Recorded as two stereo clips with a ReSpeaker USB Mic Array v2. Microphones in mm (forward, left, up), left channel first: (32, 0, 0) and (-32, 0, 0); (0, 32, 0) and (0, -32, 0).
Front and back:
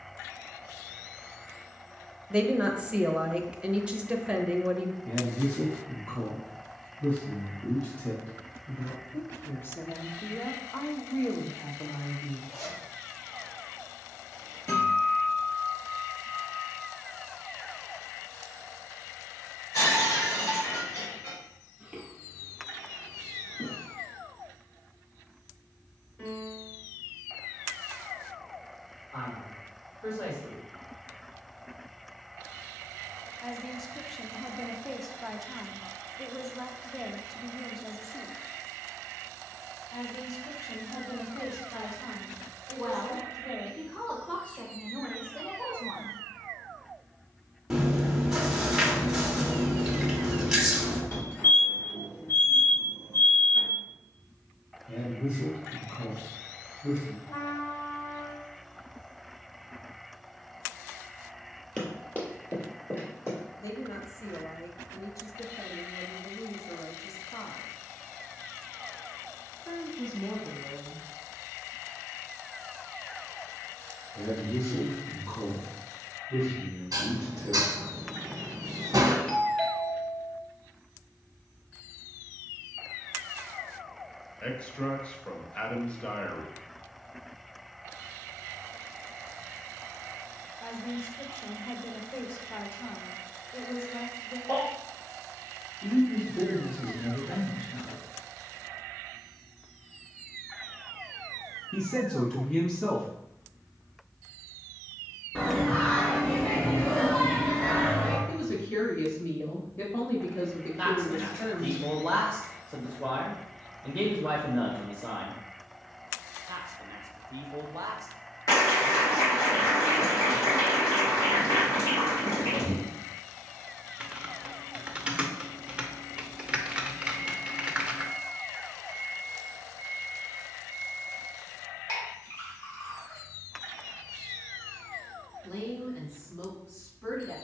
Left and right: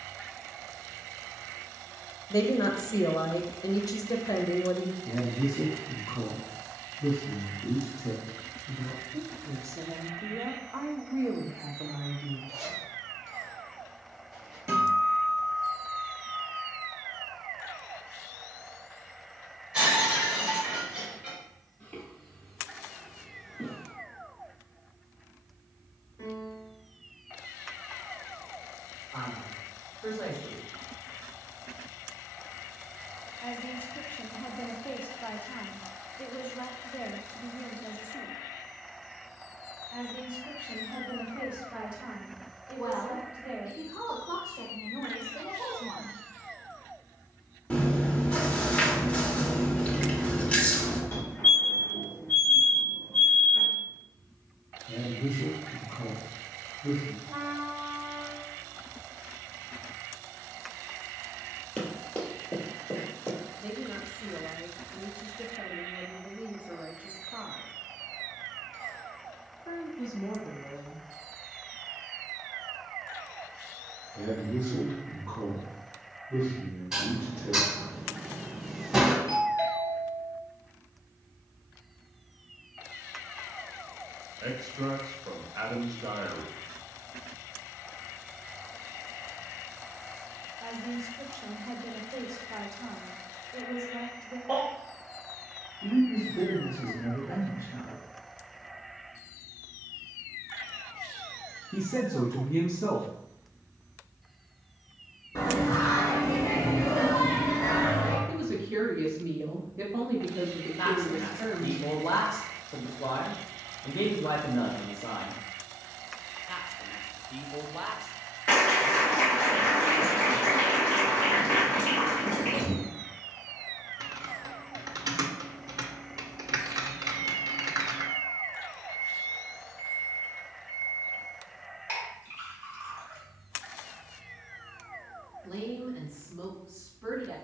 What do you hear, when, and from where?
2.3 s a woman speaking: 105° left, 0.6 m
5.0 s a man speaking: 65° left, 1.5 m
9.1 s a woman speaking: 55° right, 0.7 m
12.5 s a zipper: 5° right, 1.8 m
14.7 s a guitar: 45° right, 2.5 m
19.7 s breaking glass: 20° right, 1.5 m
21.8 s footsteps: 120° left, 1.3 m; by 23.9 s 5° right, 1.9 m
26.2 s a piano: 65° left, 1.7 m
29.1 s a man speaking: 35° left, 2.5 m
33.4 s a woman speaking: 90° left, 0.5 m
39.9 s a woman speaking: 20° right, 1.5 m
42.8 s a woman speaking: 70° left, 1.2 m
47.7 s chewing: 115° left, 0.8 m
51.1 s a fire alarm: 40° left, 2 m
54.9 s a man speaking: 35° left, 1.6 m
57.3 s a trumpet: 45° right, 0.8 m
61.8 s running footsteps: 55° left, 1.3 m; by 63.4 s 35° left, 2.5 m
63.6 s a woman speaking: 25° right, 0.7 m
69.7 s a woman speaking: 80° left, 1.5 m
74.1 s a man speaking: 20° right, 2.5 m
76.9 s dishes clattering: 170° right, 0.8 m
79.3 s a doorbell: 70° left, 2.5 m
84.4 s a man speaking: 70° right, 0.8 m
90.6 s a woman speaking: 55° right, 0.9 m
94.5 s a baby crying: 10° right, 2.5 m
95.8 s a man speaking: 50° left, 1.7 m
101.7 s a man speaking: 80° left, 1.6 m
105.3 s singing: 70° left, 2 m
108.3 s a woman speaking: 45° right, 1.4 m
110.8 s a man speaking: 85° left, 0.8 m
116.5 s a man speaking: 170° right, 0.6 m
118.5 s a clap: 20° left, 1.9 m
124.0 s typing on a keyboard: 105° right, 0.5 m
127.1 s a microwave: straight ahead, 2.5 m
131.9 s a clink: 35° right, 2.0 m
135.4 s a woman speaking: 40° right, 2.0 m